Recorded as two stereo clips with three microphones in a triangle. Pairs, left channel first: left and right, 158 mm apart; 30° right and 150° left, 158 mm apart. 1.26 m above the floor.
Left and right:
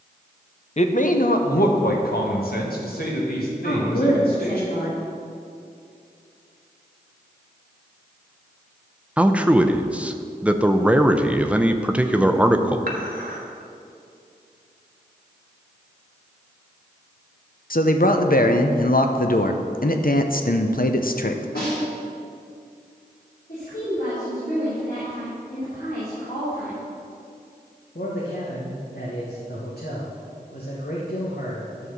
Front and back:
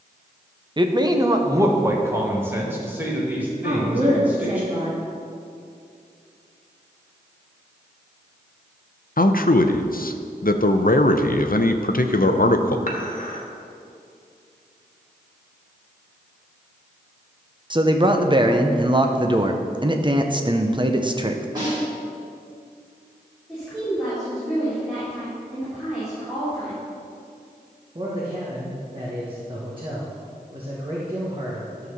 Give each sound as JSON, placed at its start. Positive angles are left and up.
{"t": 0.8, "sound": "a man speaking", "azimuth_deg": 105, "distance_m": 0.6}
{"t": 3.6, "sound": "a woman speaking", "azimuth_deg": 95, "distance_m": 2.5}
{"t": 9.2, "sound": "a man speaking", "azimuth_deg": -5, "distance_m": 0.6}
{"t": 12.9, "sound": "dishes clattering", "azimuth_deg": -70, "distance_m": 1.5}
{"t": 17.7, "sound": "a man speaking", "azimuth_deg": 95, "distance_m": 0.7}
{"t": 21.6, "sound": "a snare drum", "azimuth_deg": 85, "distance_m": 3.5}
{"t": 23.5, "sound": "a woman speaking", "azimuth_deg": 65, "distance_m": 3.5}
{"t": 27.9, "sound": "a man speaking", "azimuth_deg": 95, "distance_m": 1.4}